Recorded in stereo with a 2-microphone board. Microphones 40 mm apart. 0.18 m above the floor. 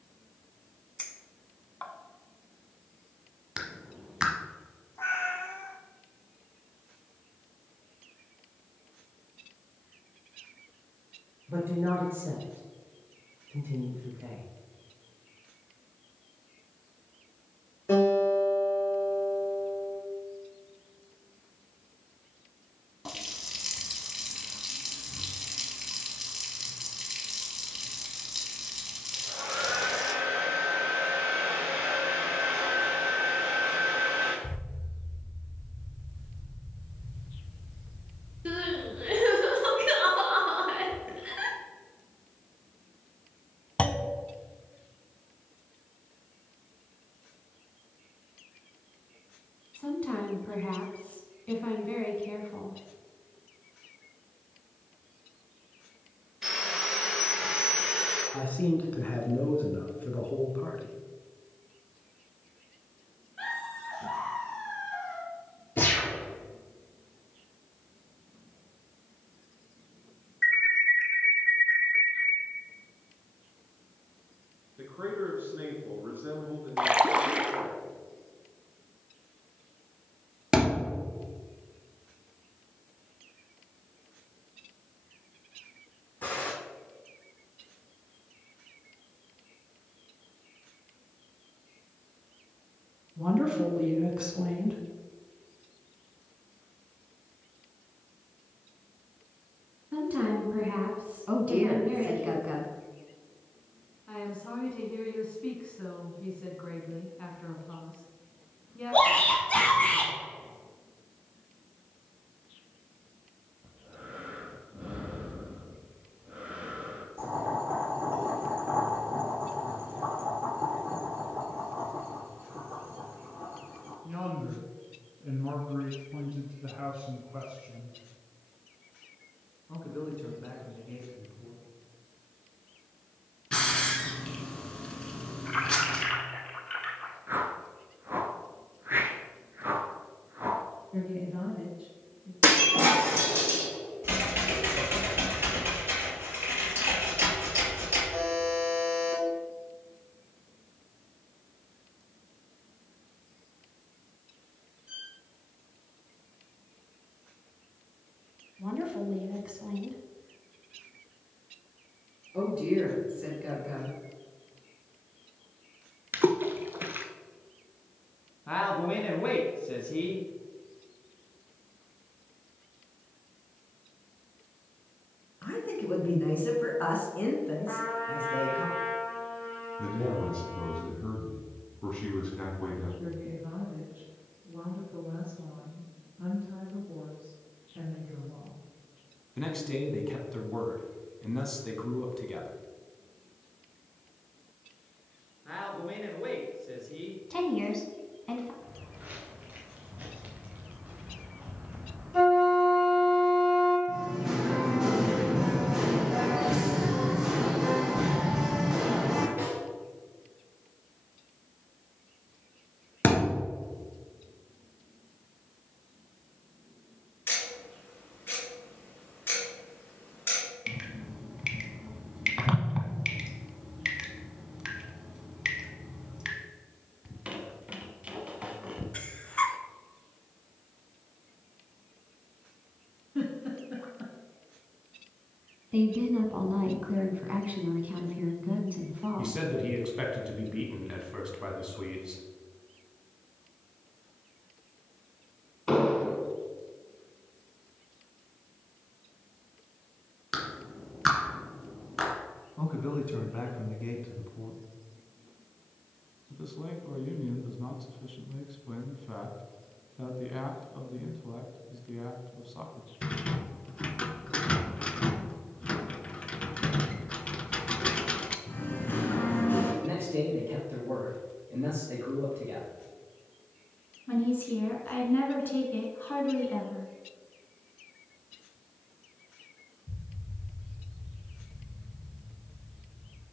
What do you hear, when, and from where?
1.0 s a clink: 35° left (ahead or behind), 1.0 m
3.6 s a clap: 20° right (ahead or behind), 1.1 m
5.0 s a cat meowing: 70° left (ahead or behind), 0.9 m
11.5 s a woman speaking: 60° right (ahead or behind), 3 m
17.9 s a guitar: 65° left (ahead or behind), 3 m
23.1 s a running tap: 10° right (ahead or behind), 0.9 m
29.1 s a hair dryer: 85° right, 3 m
34.4 s an explosion: 20° left (ahead or behind), 1.6 m
38.5 s crying: 30° right (ahead or behind), 2.0 m
43.8 s a clunk: 25° left (ahead or behind), 0.6 m
49.8 s a woman speaking: 40° left (ahead or behind), 1.4 m
56.4 s sawing: 10° right (ahead or behind), 2.5 m
58.3 s a man speaking: 40° left (ahead or behind), 1.4 m
63.4 s laughter: 10° left (ahead or behind), 2.5 m
65.8 s a gunshot: 50° left (ahead or behind), 2.5 m
70.4 s an alarm: 10° left (ahead or behind), 1.6 m
74.8 s a man speaking: 55° right (ahead or behind), 2.5 m
76.8 s a splash: 30° right (ahead or behind), 0.6 m
80.5 s a thud: 20° right (ahead or behind), 1.8 m
86.2 s a gunshot: 40° left (ahead or behind), 2.5 m
93.2 s a woman speaking: 20° right (ahead or behind), 1.7 m
99.9 s a woman speaking: 45° right (ahead or behind), 2.5 m
101.3 s a woman speaking: 35° right (ahead or behind), 1.3 m
104.1 s a woman speaking: 30° left (ahead or behind), 2.0 m
108.9 s a shout: 35° left (ahead or behind), 1.5 m
113.6 s breathing: 30° right (ahead or behind), 1.7 m
117.2 s boiling: 65° right (ahead or behind), 3 m
124.0 s a man speaking: 25° right (ahead or behind), 1.3 m
129.7 s a man speaking: 40° left (ahead or behind), 2 m
133.5 s a hiss: 20° left (ahead or behind), 1.6 m
135.4 s keys jangling: 25° left (ahead or behind), 2.5 m
137.3 s a whoosh: 60° right (ahead or behind), 0.7 m
140.9 s a woman speaking: 15° right (ahead or behind), 3.5 m
142.4 s breaking glass: 70° right (ahead or behind), 2 m
144.0 s typing on a keyboard: 70° right (ahead or behind), 3 m
148.1 s a buzzer: 65° right (ahead or behind), 2 m
154.9 s a violin: 30° right (ahead or behind), 1.8 m
158.6 s a woman speaking: 25° right (ahead or behind), 1.3 m
162.3 s a woman speaking: 25° right (ahead or behind), 3.5 m
166.1 s a splash: 60° right (ahead or behind), 0.7 m
168.5 s a man speaking: 30° left (ahead or behind), 1.4 m
175.4 s a woman speaking: 50° left (ahead or behind), 2.0 m
177.7 s a trumpet: 85° left, 2.5 m
179.8 s a man speaking: 20° left (ahead or behind), 1.6 m
183.0 s a woman speaking: 45° right (ahead or behind), 2.5 m
189.4 s a man speaking: 5° left (ahead or behind), 1.3 m
195.4 s a man speaking: 5° right (ahead or behind), 2 m
197.3 s a woman speaking: 15° left (ahead or behind), 1.3 m
198.6 s footsteps: 40° right (ahead or behind), 3 m; by 202.2 s 30° right (ahead or behind), 0.7 m
202.1 s a flute: 20° right (ahead or behind), 1.5 m
203.9 s singing: 15° right (ahead or behind), 1.3 m
209.4 s a snare drum: 65° right (ahead or behind), 3.5 m
213.0 s a thud: 45° left (ahead or behind), 1.4 m
217.3 s ticking: 55° left (ahead or behind), 3 m
220.7 s dripping: 20° right (ahead or behind), 1.0 m
227.1 s a squeak: 30° right (ahead or behind), 1.0 m
228.9 s breathing: 30° left (ahead or behind), 0.6 m
233.2 s a giggle: 25° right (ahead or behind), 1.6 m
235.7 s a woman speaking: 40° right (ahead or behind), 1.2 m
239.2 s a man speaking: 20° right (ahead or behind), 1.6 m
245.7 s an explosion: 15° left (ahead or behind), 1.3 m
250.3 s a clap: centre (ahead or behind), 2 m
252.6 s a man speaking: 35° left (ahead or behind), 1.2 m
256.3 s a man speaking: 5° left (ahead or behind), 1.2 m
263.0 s a rattle: 25° left (ahead or behind), 0.5 m
268.5 s singing: 50° left (ahead or behind), 1.2 m
269.8 s a man speaking: 70° right (ahead or behind), 3 m
274.1 s a woman speaking: 55° left (ahead or behind), 1.7 m
279.9 s an explosion: 20° left (ahead or behind), 0.9 m